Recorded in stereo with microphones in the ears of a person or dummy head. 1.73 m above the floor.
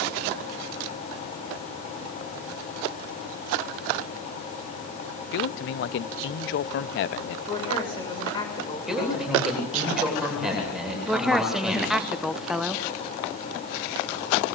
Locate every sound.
5.3 s a man speaking: 50° left (ahead or behind), 0.7 m
7.5 s a woman speaking: 25° left (ahead or behind), 7 m
8.9 s a man speaking: 5° right (ahead or behind), 9 m
11.1 s a woman speaking: 5° right (ahead or behind), 0.9 m